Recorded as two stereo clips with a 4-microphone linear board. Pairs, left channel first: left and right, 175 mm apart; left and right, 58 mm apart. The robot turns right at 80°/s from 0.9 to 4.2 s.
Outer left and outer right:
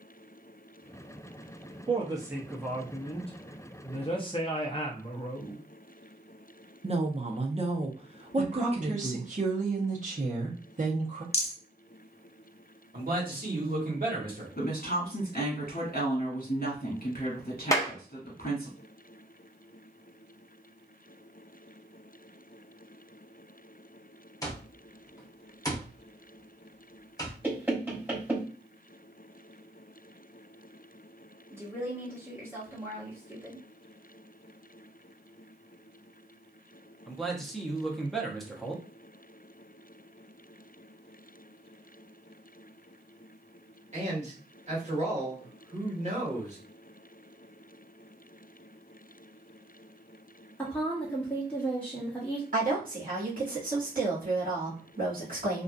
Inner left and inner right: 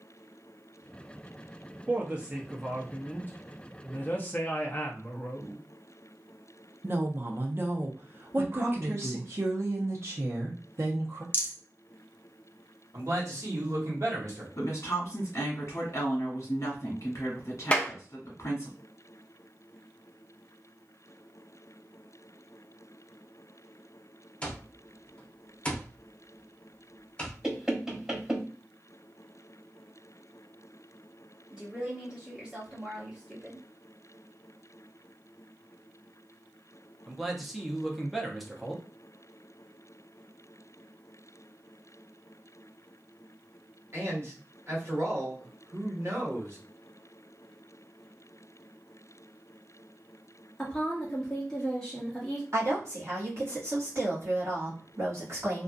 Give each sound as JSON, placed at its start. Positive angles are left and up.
{"t": 1.9, "sound": "a woman speaking", "azimuth_deg": -55, "distance_m": 0.6}
{"t": 6.8, "sound": "a woman speaking", "side_deg": -35, "distance_m": 0.6}
{"t": 8.4, "sound": "a woman speaking", "side_deg": -45, "distance_m": 0.7}
{"t": 11.3, "sound": "a rattle", "side_deg": 35, "distance_m": 0.6}
{"t": 12.9, "sound": "a man speaking", "side_deg": -55, "distance_m": 1.3}
{"t": 14.6, "sound": "a woman speaking", "side_deg": 60, "distance_m": 1.4}
{"t": 17.7, "sound": "a clap", "side_deg": 20, "distance_m": 0.6}
{"t": 24.4, "sound": "an alarm clock", "side_deg": 20, "distance_m": 0.7}
{"t": 27.4, "sound": "knocking", "side_deg": -10, "distance_m": 1.5}
{"t": 31.5, "sound": "a woman speaking", "side_deg": -15, "distance_m": 1.3}
{"t": 37.1, "sound": "a man speaking", "side_deg": 0, "distance_m": 0.6}
{"t": 43.9, "sound": "a man speaking", "side_deg": -40, "distance_m": 1.2}
{"t": 50.6, "sound": "a woman speaking", "side_deg": 10, "distance_m": 0.7}
{"t": 52.5, "sound": "a woman speaking", "side_deg": -50, "distance_m": 1.5}